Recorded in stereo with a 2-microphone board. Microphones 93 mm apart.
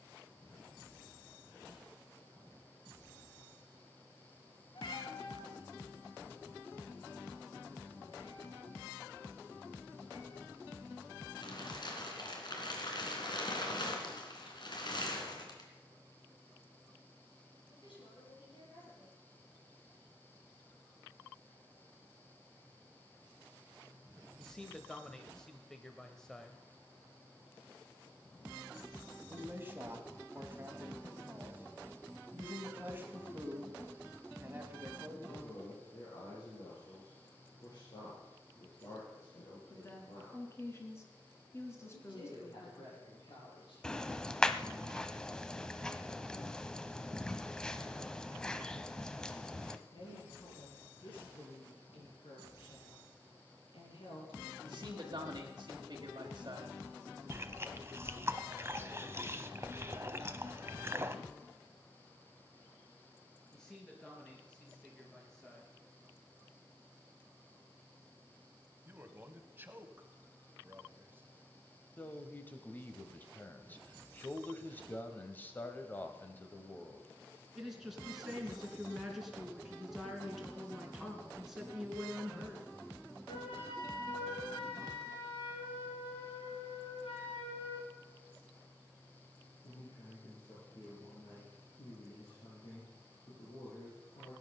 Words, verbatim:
He seemed to dominate the seated figure by his side. In this shop, more traffic is called. Using the flesh for food, and after they put it on the road, their eyes and nostrils were stopped with darkness and open clouds. On occasions, used as spoons for food. Disbelieved in the furry channel and held. He seemed to dominate the seated figure by his side. He seemed to dominate the seated figure by his side. You are going to choke, brothers. So he took leave of his parents, shouldered his gun, and started off into the world. It is just the same as if your majesty were to desire me to hold my tongue and set me away unheard. Any time himself here one night, he released on me with the warrior.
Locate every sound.
4.8 s a cat meowing: 60° left (ahead or behind), 1.0 m; by 10.9 s 55° left (ahead or behind), 6 m
11.4 s crumpling: 55° left (ahead or behind), 3 m
17.7 s a woman speaking: 60° left (ahead or behind), 7 m
24.4 s a man speaking: 5° left (ahead or behind), 1.0 m
29.3 s a man speaking: 25° right (ahead or behind), 2.5 m
35.2 s a man speaking: 45° left (ahead or behind), 7 m
39.7 s a woman speaking: 30° left (ahead or behind), 3 m
41.9 s a woman speaking: 60° left (ahead or behind), 8 m
43.8 s ticking: 5° left (ahead or behind), 0.7 m
49.9 s a woman speaking: 70° left (ahead or behind), 5 m
54.6 s a man speaking: 40° right (ahead or behind), 1.8 m
57.3 s chewing: 25° right (ahead or behind), 0.8 m
63.5 s a man speaking: 10° left (ahead or behind), 4.5 m
68.8 s a man speaking: 25° right (ahead or behind), 1.4 m
72.0 s a man speaking: 20° left (ahead or behind), 1.3 m
77.5 s a woman speaking: centre (ahead or behind), 3.5 m
83.3 s a flute: 90° left, 4 m
89.6 s a man speaking: 55° left (ahead or behind), 7 m